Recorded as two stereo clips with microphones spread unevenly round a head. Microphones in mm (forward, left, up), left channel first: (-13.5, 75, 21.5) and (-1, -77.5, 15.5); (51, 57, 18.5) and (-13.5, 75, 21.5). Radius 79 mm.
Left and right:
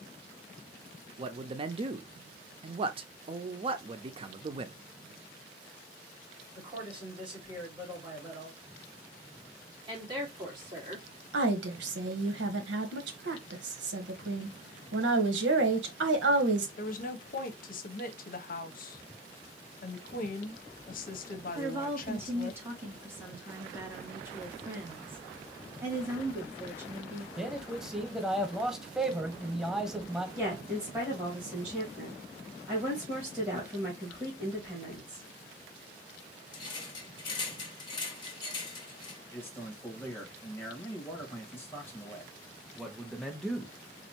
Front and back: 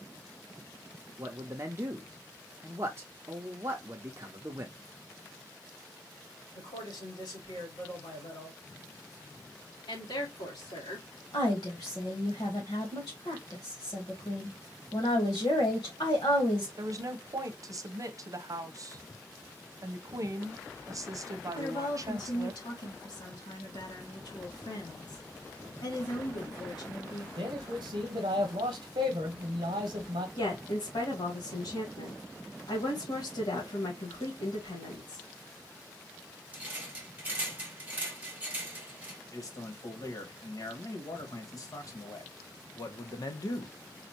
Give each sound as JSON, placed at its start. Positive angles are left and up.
{"t": 1.2, "sound": "a man speaking", "azimuth_deg": -135, "distance_m": 0.6}
{"t": 6.5, "sound": "a man speaking", "azimuth_deg": -25, "distance_m": 3.0}
{"t": 9.9, "sound": "a woman speaking", "azimuth_deg": -25, "distance_m": 2.5}
{"t": 11.3, "sound": "a woman speaking", "azimuth_deg": -70, "distance_m": 1.2}
{"t": 16.8, "sound": "a woman speaking", "azimuth_deg": 130, "distance_m": 0.8}
{"t": 21.5, "sound": "a woman speaking", "azimuth_deg": -10, "distance_m": 1.6}
{"t": 27.4, "sound": "a man speaking", "azimuth_deg": -170, "distance_m": 1.0}
{"t": 30.4, "sound": "a woman speaking", "azimuth_deg": -5, "distance_m": 2.0}
{"t": 36.5, "sound": "a rattle", "azimuth_deg": 120, "distance_m": 1.1}
{"t": 39.3, "sound": "a man speaking", "azimuth_deg": 15, "distance_m": 1.6}
{"t": 42.8, "sound": "a man speaking", "azimuth_deg": 5, "distance_m": 1.1}